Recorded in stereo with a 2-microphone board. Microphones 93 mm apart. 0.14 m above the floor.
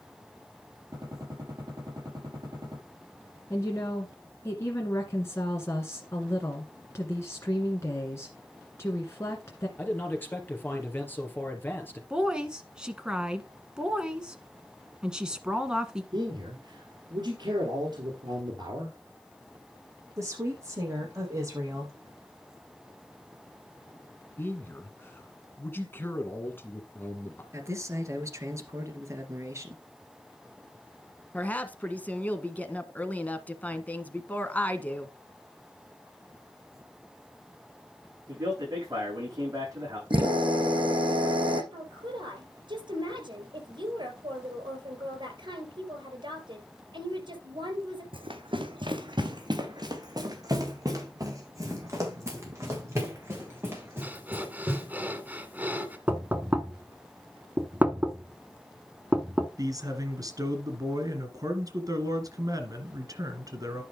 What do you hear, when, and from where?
0.9 s a gunshot: 45° right (ahead or behind), 4.5 m
3.5 s a woman speaking: 30° left (ahead or behind), 1.7 m
9.8 s a man speaking: 25° left (ahead or behind), 3 m
12.1 s a woman speaking: 10° right (ahead or behind), 1.3 m
16.1 s a man speaking: 55° right (ahead or behind), 3 m
20.2 s a woman speaking: 35° right (ahead or behind), 5.5 m
24.4 s a man speaking: 25° left (ahead or behind), 1.6 m
27.5 s a man speaking: 35° right (ahead or behind), 2 m
31.3 s a woman speaking: 15° left (ahead or behind), 1.1 m
38.3 s a man speaking: 40° right (ahead or behind), 8 m
40.1 s a drill: 70° right (ahead or behind), 8 m
41.7 s a woman speaking: 65° right (ahead or behind), 3 m
48.1 s running footsteps: 80° right, 1.9 m; by 54.9 s 25° right (ahead or behind), 6.5 m
54.0 s breathing: 20° right (ahead or behind), 1.7 m
56.1 s knocking: 20° right (ahead or behind), 1.0 m
59.6 s a man speaking: 45° right (ahead or behind), 2.0 m